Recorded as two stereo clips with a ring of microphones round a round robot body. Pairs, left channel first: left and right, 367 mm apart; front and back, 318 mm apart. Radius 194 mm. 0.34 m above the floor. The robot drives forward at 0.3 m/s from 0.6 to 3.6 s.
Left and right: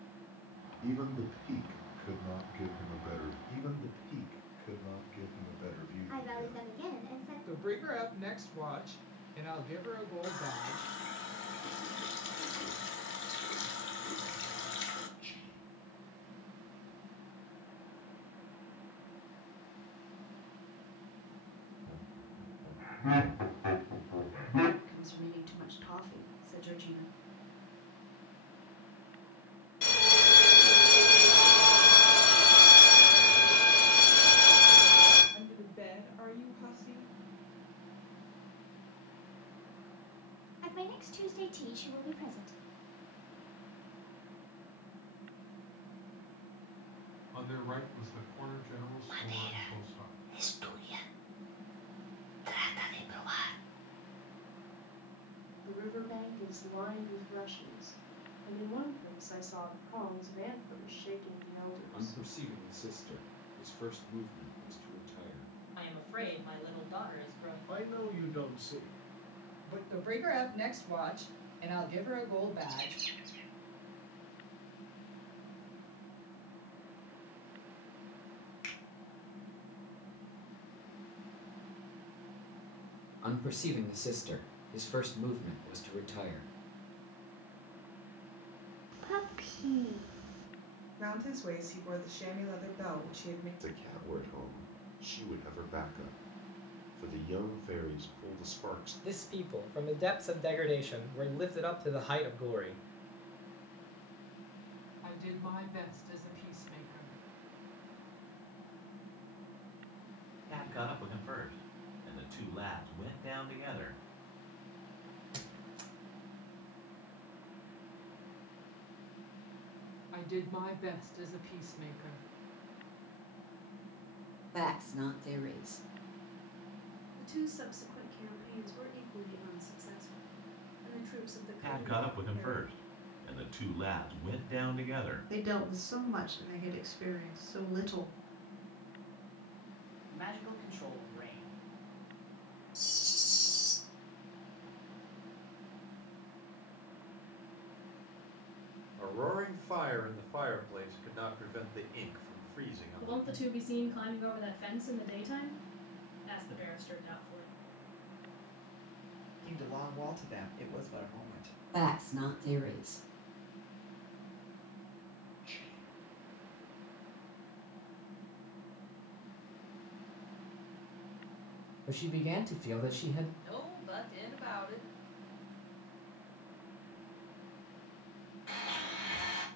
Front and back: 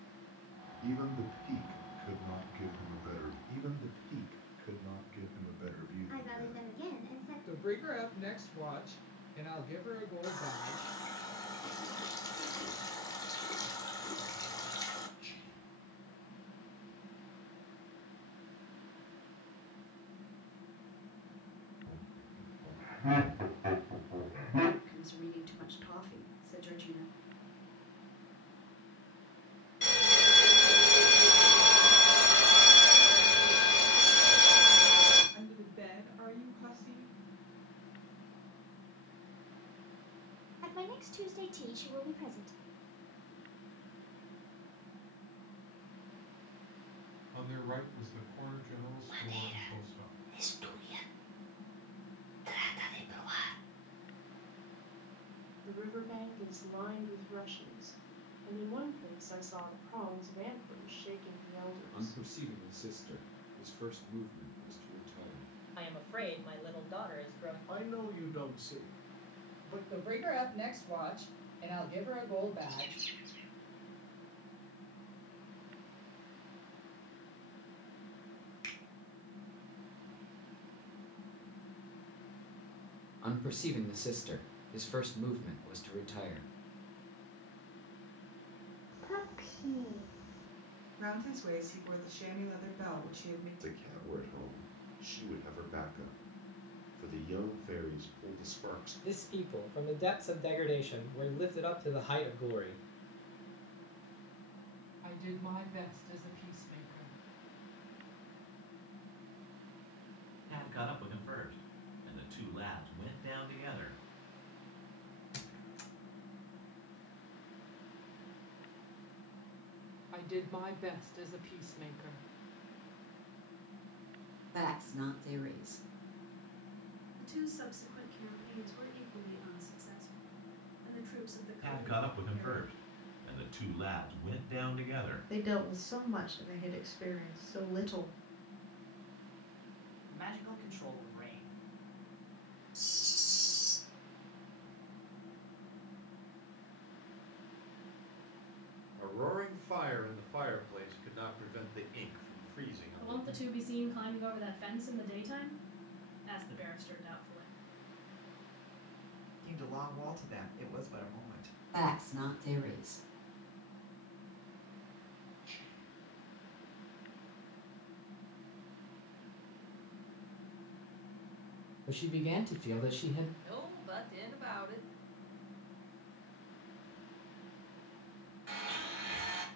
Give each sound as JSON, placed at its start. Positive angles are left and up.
{"t": 0.8, "sound": "a man speaking", "azimuth_deg": -170, "distance_m": 1.3}
{"t": 3.5, "sound": "a man speaking", "azimuth_deg": 145, "distance_m": 1.5}
{"t": 6.1, "sound": "a woman speaking", "azimuth_deg": 0, "distance_m": 1.2}
{"t": 7.5, "sound": "a woman speaking", "azimuth_deg": 0, "distance_m": 1.1}
{"t": 10.2, "sound": "a running tap", "azimuth_deg": 70, "distance_m": 0.6}
{"t": 15.2, "sound": "whispering", "azimuth_deg": 5, "distance_m": 0.9}
{"t": 21.9, "sound": "laughter", "azimuth_deg": 120, "distance_m": 2.5}
{"t": 24.8, "sound": "a woman speaking", "azimuth_deg": 40, "distance_m": 1.6}
{"t": 29.8, "sound": "a bell", "azimuth_deg": 50, "distance_m": 1.1}
{"t": 35.3, "sound": "a woman speaking", "azimuth_deg": 165, "distance_m": 0.9}
{"t": 40.6, "sound": "a woman speaking", "azimuth_deg": 105, "distance_m": 1.0}
{"t": 47.3, "sound": "a man speaking", "azimuth_deg": 125, "distance_m": 2.5}
{"t": 49.1, "sound": "whispering", "azimuth_deg": -125, "distance_m": 1.5}
{"t": 55.6, "sound": "a woman speaking", "azimuth_deg": 125, "distance_m": 1.6}
{"t": 61.9, "sound": "a man speaking", "azimuth_deg": 160, "distance_m": 1.2}
{"t": 65.8, "sound": "a woman speaking", "azimuth_deg": 85, "distance_m": 1.8}
{"t": 67.7, "sound": "a man speaking", "azimuth_deg": 65, "distance_m": 1.5}
{"t": 69.9, "sound": "a woman speaking", "azimuth_deg": -110, "distance_m": 1.6}
{"t": 72.6, "sound": "a bird", "azimuth_deg": -105, "distance_m": 0.9}
{"t": 78.6, "sound": "a finger snap", "azimuth_deg": 75, "distance_m": 1.6}
{"t": 83.2, "sound": "a man speaking", "azimuth_deg": 80, "distance_m": 1.2}
{"t": 88.9, "sound": "a child speaking", "azimuth_deg": -75, "distance_m": 0.5}
{"t": 91.0, "sound": "a woman speaking", "azimuth_deg": -170, "distance_m": 1.4}
{"t": 93.6, "sound": "a man speaking", "azimuth_deg": -150, "distance_m": 1.2}
{"t": 99.0, "sound": "a man speaking", "azimuth_deg": 0, "distance_m": 0.9}
{"t": 105.0, "sound": "a woman speaking", "azimuth_deg": 120, "distance_m": 2.5}
{"t": 110.5, "sound": "a man speaking", "azimuth_deg": -170, "distance_m": 1.6}
{"t": 115.3, "sound": "a squeak", "azimuth_deg": -25, "distance_m": 0.7}
{"t": 120.1, "sound": "a woman speaking", "azimuth_deg": 95, "distance_m": 1.0}
{"t": 124.5, "sound": "a woman speaking", "azimuth_deg": 175, "distance_m": 1.2}
{"t": 127.2, "sound": "a woman speaking", "azimuth_deg": -165, "distance_m": 1.9}
{"t": 131.6, "sound": "a man speaking", "azimuth_deg": -145, "distance_m": 1.6}
{"t": 135.3, "sound": "a woman speaking", "azimuth_deg": -85, "distance_m": 1.4}
{"t": 140.1, "sound": "a man speaking", "azimuth_deg": 175, "distance_m": 1.9}
{"t": 142.8, "sound": "a rattle", "azimuth_deg": 135, "distance_m": 2.0}
{"t": 149.0, "sound": "a man speaking", "azimuth_deg": -165, "distance_m": 1.1}
{"t": 153.0, "sound": "a woman speaking", "azimuth_deg": 135, "distance_m": 1.8}
{"t": 159.4, "sound": "a woman speaking", "azimuth_deg": 155, "distance_m": 1.9}
{"t": 161.7, "sound": "a woman speaking", "azimuth_deg": -165, "distance_m": 2.0}
{"t": 165.4, "sound": "whispering", "azimuth_deg": 175, "distance_m": 1.4}
{"t": 171.9, "sound": "a man speaking", "azimuth_deg": 25, "distance_m": 1.1}
{"t": 173.4, "sound": "a woman speaking", "azimuth_deg": 135, "distance_m": 1.2}
{"t": 178.5, "sound": "a blender", "azimuth_deg": 135, "distance_m": 2.5}